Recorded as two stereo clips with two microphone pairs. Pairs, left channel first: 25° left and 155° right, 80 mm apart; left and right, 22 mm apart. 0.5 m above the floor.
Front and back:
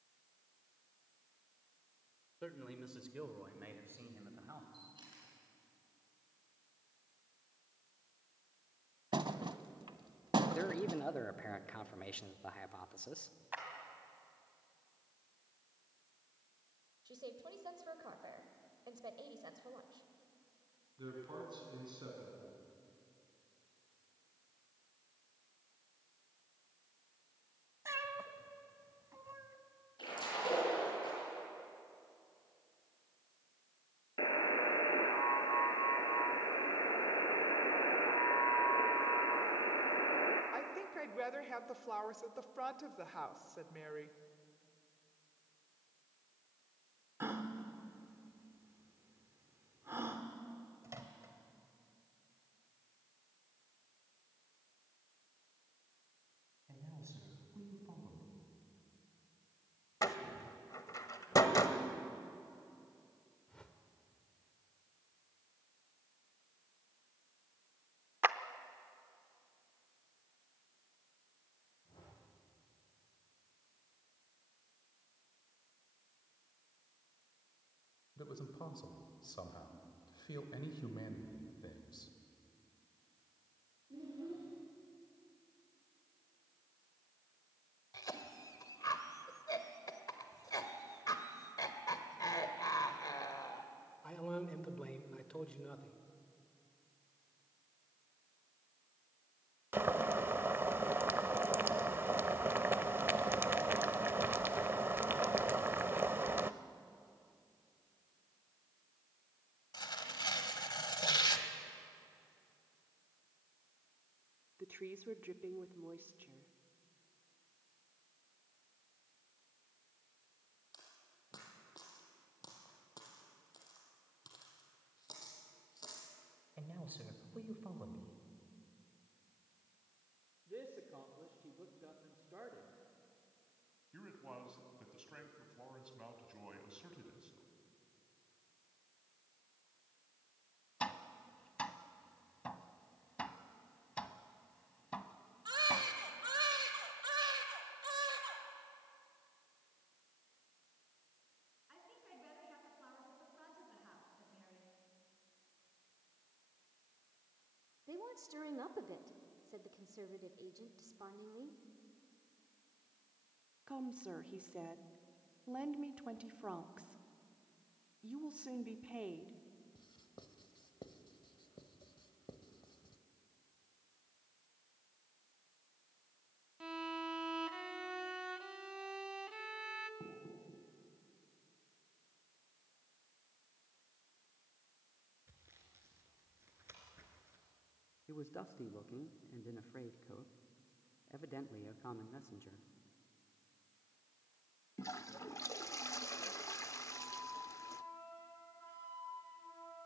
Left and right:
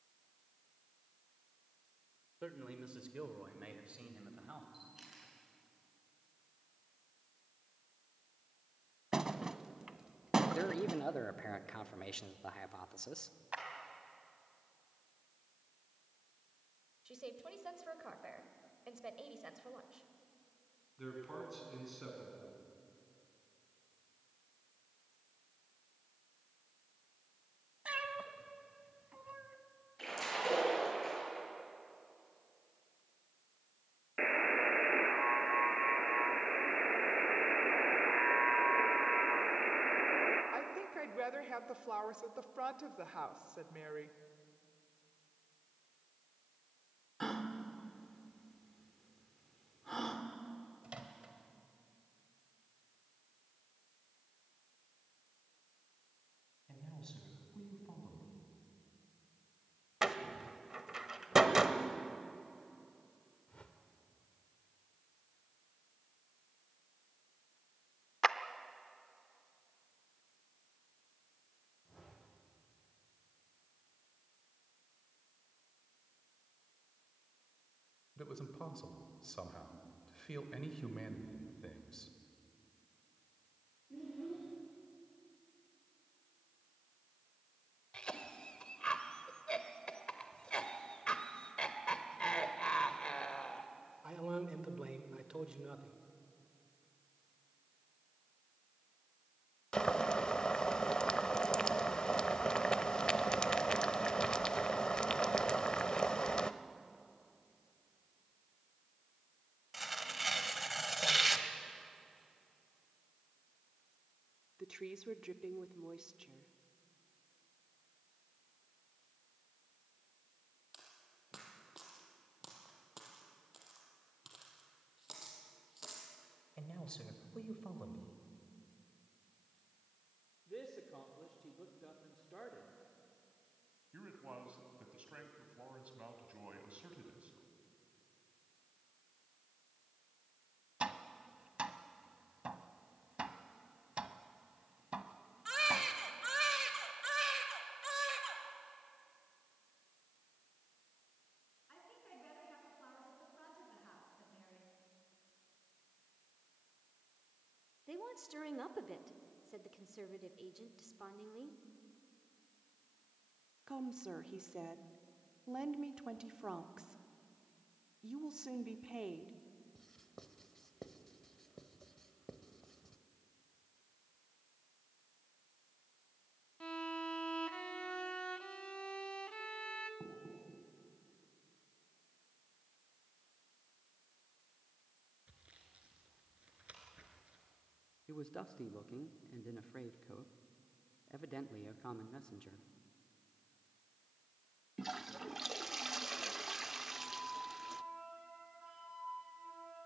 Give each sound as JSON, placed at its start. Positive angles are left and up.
{"t": 2.4, "sound": "a man speaking", "azimuth_deg": -60, "distance_m": 1.8}
{"t": 4.7, "sound": "a camera shutter", "azimuth_deg": -165, "distance_m": 6.5}
{"t": 9.1, "sound": "a thud", "azimuth_deg": -150, "distance_m": 0.8}
{"t": 10.5, "sound": "a man speaking", "azimuth_deg": 85, "distance_m": 0.9}
{"t": 13.5, "sound": "a clap", "azimuth_deg": -90, "distance_m": 3.5}
{"t": 17.1, "sound": "a woman speaking", "azimuth_deg": -145, "distance_m": 1.8}
{"t": 21.0, "sound": "a man speaking", "azimuth_deg": -175, "distance_m": 5.5}
{"t": 27.9, "sound": "a cat meowing", "azimuth_deg": -105, "distance_m": 1.3}
{"t": 30.0, "sound": "a splash", "azimuth_deg": 10, "distance_m": 9.0}
{"t": 34.2, "sound": "a buzzer", "azimuth_deg": 15, "distance_m": 2.5}
{"t": 40.5, "sound": "a woman speaking", "azimuth_deg": -70, "distance_m": 1.0}
{"t": 47.2, "sound": "a gasp", "azimuth_deg": 165, "distance_m": 1.7}
{"t": 50.8, "sound": "a microwave", "azimuth_deg": -105, "distance_m": 2.0}
{"t": 56.7, "sound": "a man speaking", "azimuth_deg": 150, "distance_m": 4.5}
{"t": 60.0, "sound": "a door slam", "azimuth_deg": -20, "distance_m": 1.3}
{"t": 63.5, "sound": "a whoosh", "azimuth_deg": 100, "distance_m": 1.7}
{"t": 68.2, "sound": "a clap", "azimuth_deg": 155, "distance_m": 0.7}
{"t": 71.8, "sound": "a whoosh", "azimuth_deg": 10, "distance_m": 9.0}
{"t": 78.2, "sound": "a man speaking", "azimuth_deg": 25, "distance_m": 2.0}
{"t": 83.9, "sound": "a child speaking", "azimuth_deg": 175, "distance_m": 6.0}
{"t": 87.9, "sound": "a cough", "azimuth_deg": 55, "distance_m": 1.9}
{"t": 94.0, "sound": "a man speaking", "azimuth_deg": -50, "distance_m": 1.8}
{"t": 99.7, "sound": "boiling", "azimuth_deg": 140, "distance_m": 0.6}
{"t": 109.7, "sound": "tearing paper", "azimuth_deg": -5, "distance_m": 1.4}
{"t": 114.6, "sound": "a woman speaking", "azimuth_deg": -115, "distance_m": 0.8}
{"t": 120.7, "sound": "a dropped coin", "azimuth_deg": -15, "distance_m": 4.0}
{"t": 126.6, "sound": "a man speaking", "azimuth_deg": 140, "distance_m": 2.0}
{"t": 130.5, "sound": "a man speaking", "azimuth_deg": 160, "distance_m": 1.6}
{"t": 133.9, "sound": "a man speaking", "azimuth_deg": -80, "distance_m": 2.5}
{"t": 140.8, "sound": "tapping", "azimuth_deg": -50, "distance_m": 1.0}
{"t": 145.4, "sound": "a baby crying", "azimuth_deg": -155, "distance_m": 2.0}
{"t": 151.7, "sound": "a woman speaking", "azimuth_deg": 120, "distance_m": 6.5}
{"t": 157.9, "sound": "a woman speaking", "azimuth_deg": -160, "distance_m": 1.0}
{"t": 163.7, "sound": "a woman speaking", "azimuth_deg": -95, "distance_m": 0.9}
{"t": 169.8, "sound": "writing", "azimuth_deg": 20, "distance_m": 1.0}
{"t": 176.6, "sound": "a violin", "azimuth_deg": 125, "distance_m": 0.9}
{"t": 180.0, "sound": "knocking", "azimuth_deg": 25, "distance_m": 3.0}
{"t": 185.3, "sound": "sawing", "azimuth_deg": -100, "distance_m": 2.5}
{"t": 188.1, "sound": "a man speaking", "azimuth_deg": 60, "distance_m": 0.9}
{"t": 194.8, "sound": "a toilet flushing", "azimuth_deg": -15, "distance_m": 0.5}
{"t": 196.9, "sound": "a flute", "azimuth_deg": -40, "distance_m": 7.0}